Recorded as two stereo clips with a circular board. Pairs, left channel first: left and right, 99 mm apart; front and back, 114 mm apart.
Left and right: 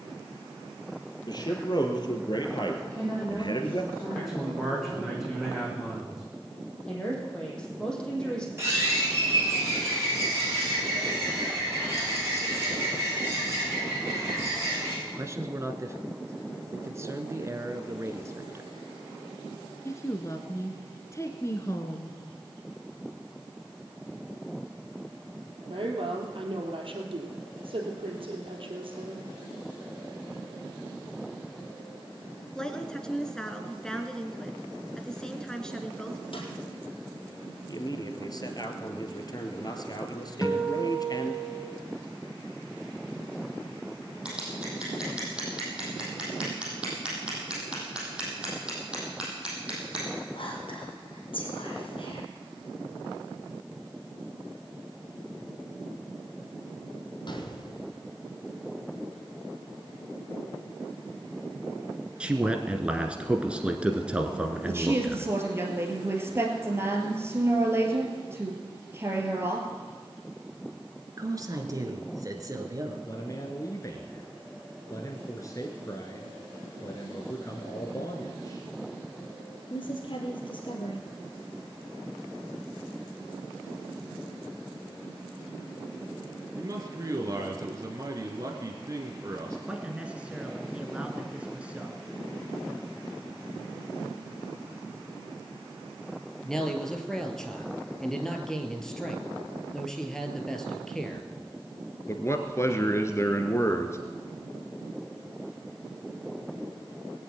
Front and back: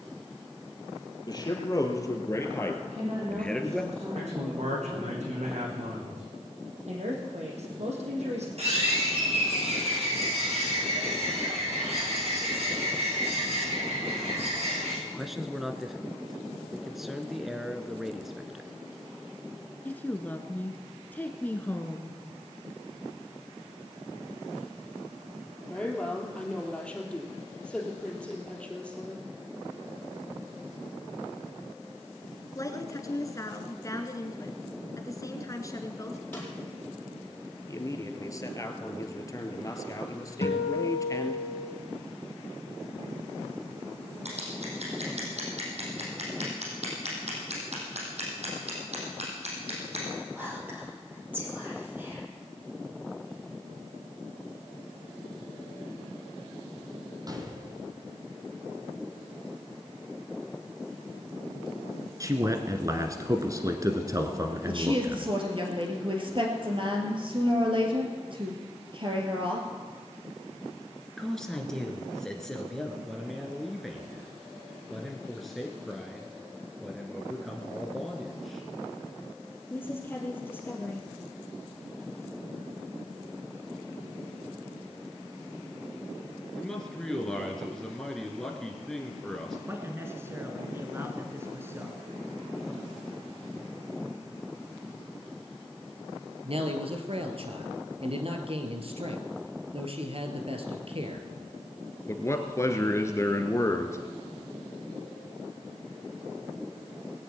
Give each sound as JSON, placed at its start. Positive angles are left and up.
{"t": 1.3, "sound": "a man speaking", "azimuth_deg": 50, "distance_m": 3.0}
{"t": 2.8, "sound": "a woman speaking", "azimuth_deg": 165, "distance_m": 5.5}
{"t": 4.2, "sound": "a man speaking", "azimuth_deg": -175, "distance_m": 5.5}
{"t": 6.9, "sound": "a woman speaking", "azimuth_deg": 170, "distance_m": 4.5}
{"t": 8.6, "sound": "a bird", "azimuth_deg": -150, "distance_m": 6.0}
{"t": 15.1, "sound": "a man speaking", "azimuth_deg": -95, "distance_m": 1.2}
{"t": 19.9, "sound": "a woman speaking", "azimuth_deg": 65, "distance_m": 1.3}
{"t": 25.7, "sound": "a woman speaking", "azimuth_deg": -80, "distance_m": 3.0}
{"t": 32.5, "sound": "a woman speaking", "azimuth_deg": 15, "distance_m": 1.7}
{"t": 36.3, "sound": "a snare drum", "azimuth_deg": 75, "distance_m": 4.5}
{"t": 37.7, "sound": "a man speaking", "azimuth_deg": 55, "distance_m": 1.8}
{"t": 40.4, "sound": "a guitar", "azimuth_deg": -5, "distance_m": 1.9}
{"t": 44.2, "sound": "scissors", "azimuth_deg": -170, "distance_m": 5.0}
{"t": 50.4, "sound": "whispering", "azimuth_deg": 105, "distance_m": 3.5}
{"t": 57.3, "sound": "a gunshot", "azimuth_deg": 125, "distance_m": 1.6}
{"t": 62.2, "sound": "a man speaking", "azimuth_deg": -160, "distance_m": 1.3}
{"t": 64.7, "sound": "a woman speaking", "azimuth_deg": -150, "distance_m": 2.5}
{"t": 71.2, "sound": "a man speaking", "azimuth_deg": -85, "distance_m": 2.0}
{"t": 73.0, "sound": "a man speaking", "azimuth_deg": 90, "distance_m": 1.4}
{"t": 79.7, "sound": "a woman speaking", "azimuth_deg": 70, "distance_m": 2.5}
{"t": 86.5, "sound": "a man speaking", "azimuth_deg": -80, "distance_m": 1.8}
{"t": 89.7, "sound": "a man speaking", "azimuth_deg": -150, "distance_m": 1.3}
{"t": 96.4, "sound": "a man speaking", "azimuth_deg": 175, "distance_m": 2.0}
{"t": 102.1, "sound": "a man speaking", "azimuth_deg": 50, "distance_m": 1.6}